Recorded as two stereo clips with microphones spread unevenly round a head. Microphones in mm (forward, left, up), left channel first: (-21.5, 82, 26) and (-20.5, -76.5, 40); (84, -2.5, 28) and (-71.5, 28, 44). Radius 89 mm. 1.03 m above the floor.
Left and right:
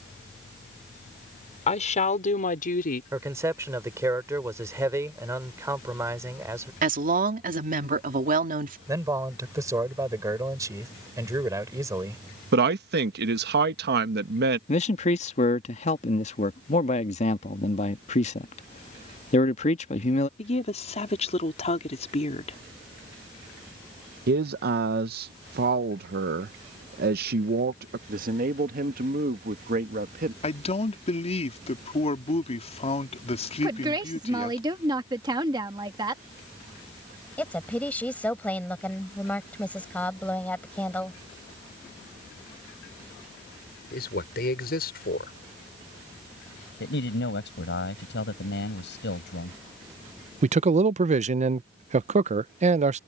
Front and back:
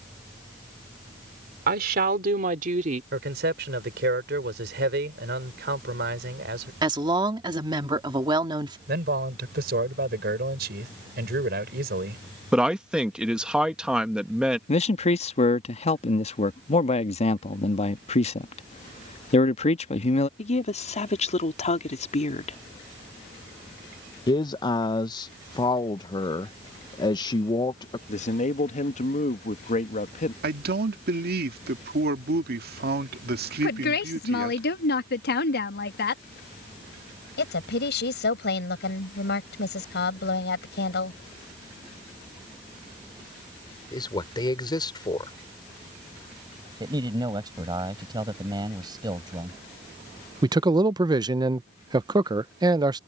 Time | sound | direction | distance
1.7 | a woman speaking | 140° left | ?
3.1 | a man speaking | 160° right | ?
6.8 | a woman speaking | 125° right | ?
8.9 | a man speaking | 160° right | ?
12.5 | a man speaking | 105° right | ?
14.7 | a man speaking | 40° left | ?
20.4 | a woman speaking | 35° left | ?
24.3 | a man speaking | 70° right | ?
28.1 | a man speaking | 50° right | ?
30.4 | a man speaking | 140° left | ?
33.6 | a woman speaking | 20° right | ?
37.4 | a woman speaking | 10° left | ?
43.9 | a man speaking | 55° left | ?
46.8 | a man speaking | 105° left | ?
50.4 | a man speaking | 125° right | ?